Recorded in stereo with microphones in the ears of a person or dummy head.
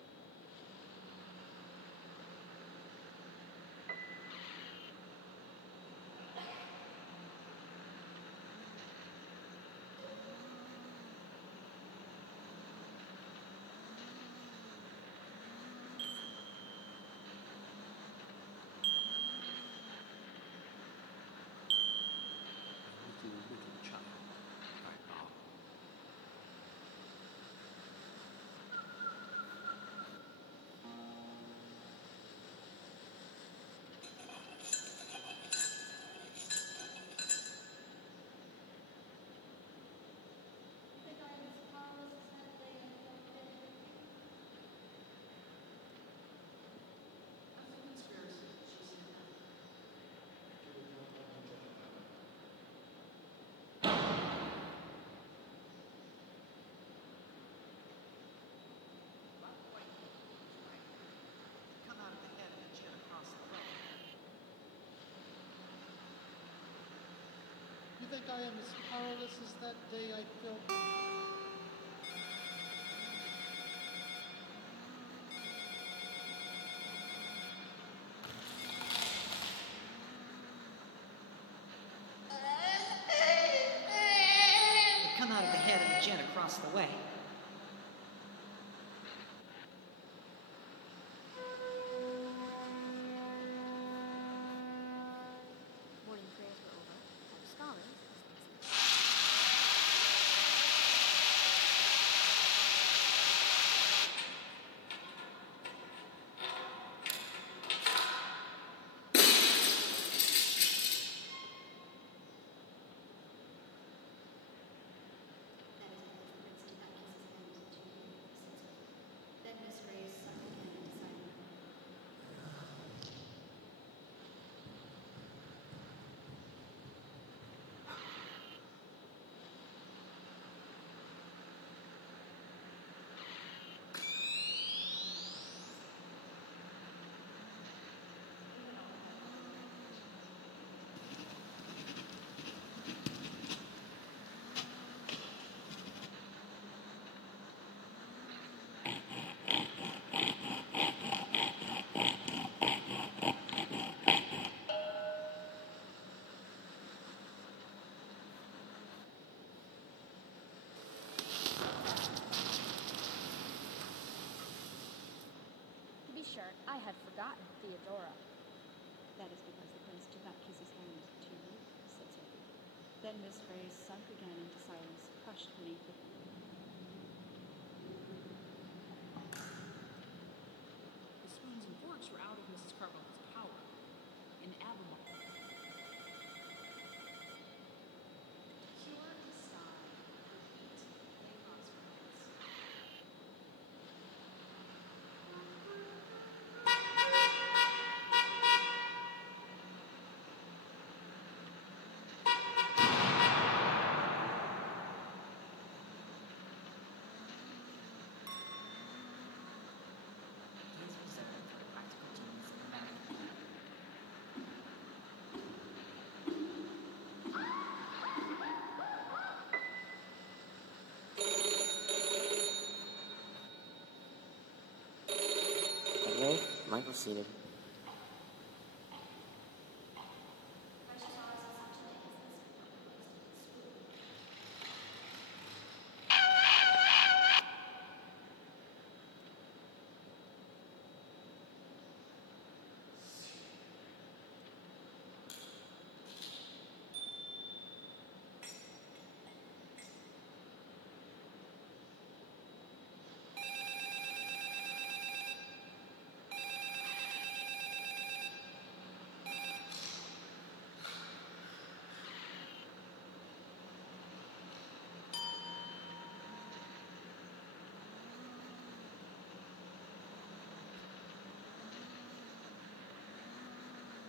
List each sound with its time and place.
3.9 s a piano: 45° right (ahead or behind), 0.7 m
6.2 s a sneeze: 50° right (ahead or behind), 3.5 m
10.0 s a cowbell: 65° right (ahead or behind), 7 m
16.0 s a chime: 25° right (ahead or behind), 1.1 m
22.8 s a man speaking: 45° left (ahead or behind), 1.1 m
28.7 s a bird: 20° right (ahead or behind), 0.7 m
30.8 s a guitar: 30° right (ahead or behind), 2.0 m
34.0 s cutlery clinking: 5° left (ahead or behind), 2 m
40.9 s a man speaking: 10° right (ahead or behind), 6 m
47.6 s a woman speaking: 65° right (ahead or behind), 5.5 m
50.6 s a man speaking: 45° right (ahead or behind), 6.5 m
53.8 s a door slam: 25° right (ahead or behind), 1.6 m
59.4 s a man speaking: 50° left (ahead or behind), 2.5 m
61.7 s a man speaking: 75° right (ahead or behind), 2.5 m
68.0 s a man speaking: 25° left (ahead or behind), 1.3 m
70.7 s a guitar: 65° right (ahead or behind), 1.5 m
72.0 s a ringtone: 65° left (ahead or behind), 3 m
78.2 s tearing paper: 25° left (ahead or behind), 3 m
82.3 s a baby crying: 40° left (ahead or behind), 1.2 m
85.0 s a man speaking: 55° right (ahead or behind), 1.9 m
91.3 s a flute: 40° left (ahead or behind), 8.5 m
96.0 s a woman speaking: 60° left (ahead or behind), 0.6 m
98.6 s a scream: 80° left, 2 m
104.2 s scissors: 50° left (ahead or behind), 4 m
107.1 s a camera shutter: 80° right, 3 m
109.1 s breaking glass: 55° left (ahead or behind), 3 m
111.2 s a violin: 15° right (ahead or behind), 5 m
115.8 s a woman speaking: 55° right (ahead or behind), 4.5 m
120.2 s a zipper: 70° right (ahead or behind), 4.5 m
124.4 s running footsteps: 50° right (ahead or behind), 5 m; by 127.8 s 70° right (ahead or behind), 7 m
127.8 s breathing: 10° right (ahead or behind), 4 m
133.9 s a camera shutter: 20° left (ahead or behind), 1.6 m
138.5 s a woman speaking: 75° left (ahead or behind), 3.5 m
141.0 s writing: 60° left (ahead or behind), 1.3 m
145.1 s a dropped coin: 35° left (ahead or behind), 2.5 m
148.8 s sawing: 10° left (ahead or behind), 0.8 m
154.7 s a bell: 50° left (ahead or behind), 3 m
160.8 s an explosion: 65° right (ahead or behind), 0.6 m
166.1 s a woman speaking: 15° right (ahead or behind), 0.5 m
169.2 s a woman speaking: centre (ahead or behind), 0.8 m
176.0 s breathing: 80° left, 3 m
179.3 s a crack: 25° left (ahead or behind), 5.5 m
181.2 s a woman speaking: 55° left (ahead or behind), 1.3 m
185.1 s a ringtone: 10° right (ahead or behind), 1.3 m
188.6 s a woman speaking: 75° right (ahead or behind), 3.5 m
195.3 s a flute: 75° right (ahead or behind), 1.9 m
196.6 s a car horn: 70° left (ahead or behind), 3 m
202.8 s an explosion: 80° left, 5.5 m
208.3 s a clink: 15° right (ahead or behind), 2.5 m
210.7 s a man speaking: 85° right, 2.5 m
213.1 s a whoosh: 10° left (ahead or behind), 4 m
217.3 s laughter: 65° left (ahead or behind), 1.2 m
219.5 s a piano: 55° right (ahead or behind), 1.0 m
221.2 s a phone ringing: 25° right (ahead or behind), 1.0 m
226.1 s a man speaking: 15° right (ahead or behind), 0.8 m
227.4 s ticking: 30° right (ahead or behind), 3 m
230.8 s a woman speaking: 80° right, 8 m
233.9 s typing on a keyboard: 30° right (ahead or behind), 7.5 m
236.1 s a scream: 50° left (ahead or behind), 0.8 m
242.9 s whispering: 15° right (ahead or behind), 10 m
245.3 s a camera shutter: 65° left (ahead or behind), 7 m
246.9 s a bicycle bell: 85° right, 8.5 m
248.4 s cutlery clinking: 5° right (ahead or behind), 1.2 m
253.4 s a ringtone: 40° right (ahead or behind), 1.2 m
259.7 s chewing: 30° left (ahead or behind), 7.5 m
265.1 s a clink: 35° left (ahead or behind), 4 m
270.8 s a whoosh: 80° right, 1.1 m